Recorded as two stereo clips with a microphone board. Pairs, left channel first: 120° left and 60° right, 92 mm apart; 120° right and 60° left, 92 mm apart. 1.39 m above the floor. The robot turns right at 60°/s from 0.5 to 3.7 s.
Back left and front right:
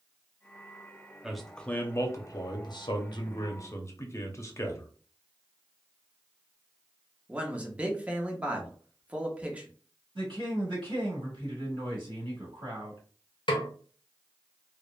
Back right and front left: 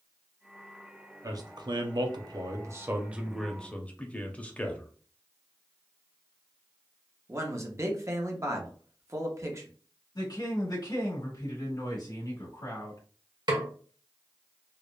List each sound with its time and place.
1.2 s a man speaking: 20° left, 0.6 m; by 4.9 s 170° left, 0.6 m
7.3 s a man speaking: 10° left, 0.7 m
10.2 s a woman speaking: 80° right, 1.8 m
13.5 s a snare drum: 95° left, 0.8 m